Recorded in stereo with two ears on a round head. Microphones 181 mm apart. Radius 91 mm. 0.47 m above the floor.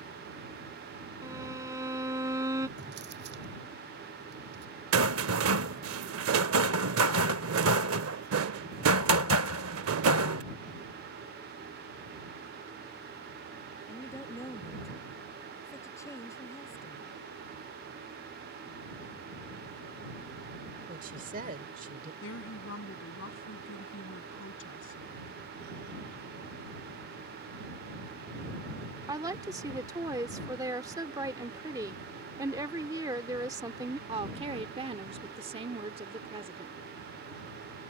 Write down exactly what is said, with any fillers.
She said she did. There he rumbled a roughly good-humored protest. I like to see the toys, for they are so bright and pretty, and every year there is something. All carried banners with the same words of the president.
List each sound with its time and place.
1.2 s a violin: 15° right (ahead or behind)
2.8 s a drawer: 55° right (ahead or behind)
4.9 s a rattle: 80° right
13.9 s a woman speaking: 15° left (ahead or behind)
20.9 s a woman speaking: 45° right (ahead or behind)
22.2 s a woman speaking: 70° left (ahead or behind)
29.1 s a woman speaking: 15° right (ahead or behind)
34.1 s a woman speaking: 30° right (ahead or behind)